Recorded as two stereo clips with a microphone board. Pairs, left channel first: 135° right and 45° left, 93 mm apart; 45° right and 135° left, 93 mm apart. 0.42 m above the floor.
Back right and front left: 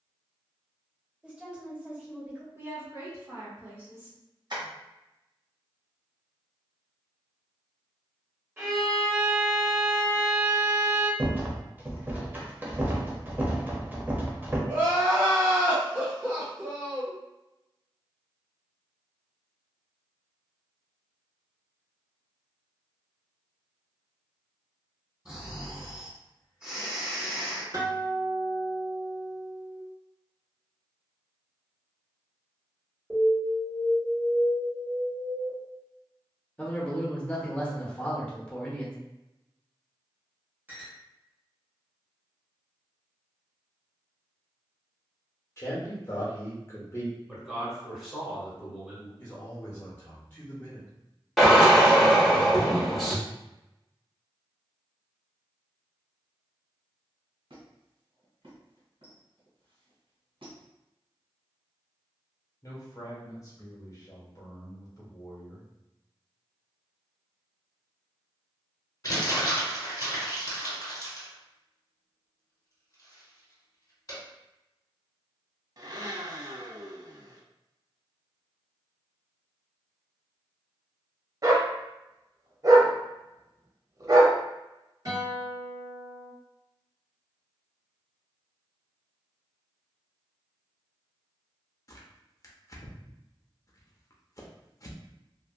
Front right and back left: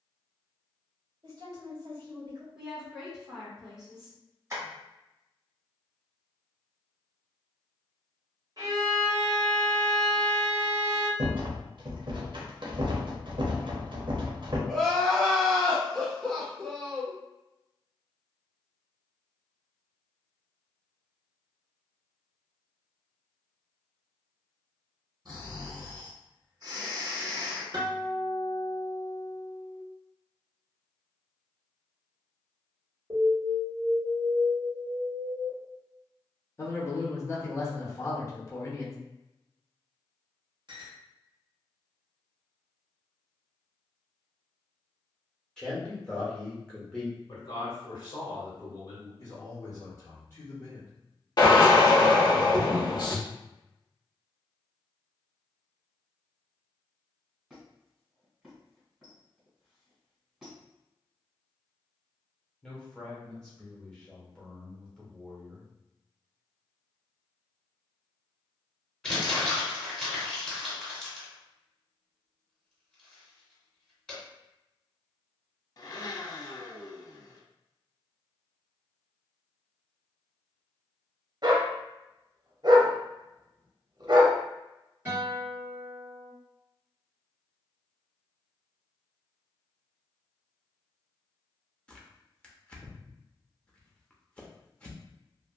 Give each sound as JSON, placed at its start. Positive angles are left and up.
{"t": 1.2, "sound": "a woman speaking", "azimuth_deg": 120, "distance_m": 1.4}
{"t": 2.5, "sound": "a woman speaking", "azimuth_deg": 60, "distance_m": 1.2}
{"t": 4.5, "sound": "tapping", "azimuth_deg": 80, "distance_m": 1.4}
{"t": 8.6, "sound": "a violin", "azimuth_deg": 105, "distance_m": 1.4}
{"t": 11.2, "sound": "a rattle", "azimuth_deg": 115, "distance_m": 0.6}
{"t": 14.7, "sound": "crying", "azimuth_deg": 35, "distance_m": 0.9}
{"t": 25.2, "sound": "snoring", "azimuth_deg": 120, "distance_m": 2.0}
{"t": 27.7, "sound": "a guitar", "azimuth_deg": 95, "distance_m": 1.0}
{"t": 33.1, "sound": "an alarm", "azimuth_deg": 105, "distance_m": 1.4}
{"t": 36.6, "sound": "a man speaking", "azimuth_deg": -70, "distance_m": 0.9}
{"t": 40.7, "sound": "a clink", "azimuth_deg": 115, "distance_m": 1.0}
{"t": 45.6, "sound": "a man speaking", "azimuth_deg": -120, "distance_m": 1.1}
{"t": 47.3, "sound": "a man speaking", "azimuth_deg": -35, "distance_m": 1.6}
{"t": 49.2, "sound": "a man speaking", "azimuth_deg": -80, "distance_m": 0.8}
{"t": 51.4, "sound": "a drill", "azimuth_deg": -45, "distance_m": 0.9}
{"t": 57.5, "sound": "a squeak", "azimuth_deg": 50, "distance_m": 1.8}
{"t": 62.6, "sound": "a man speaking", "azimuth_deg": -120, "distance_m": 1.2}
{"t": 69.0, "sound": "crumpling", "azimuth_deg": -125, "distance_m": 1.6}
{"t": 75.8, "sound": "a blender", "azimuth_deg": 0, "distance_m": 0.5}
{"t": 81.4, "sound": "a dog barking", "azimuth_deg": 95, "distance_m": 0.5}
{"t": 85.0, "sound": "a guitar", "azimuth_deg": 75, "distance_m": 1.9}
{"t": 91.9, "sound": "tearing paper", "azimuth_deg": -115, "distance_m": 0.5}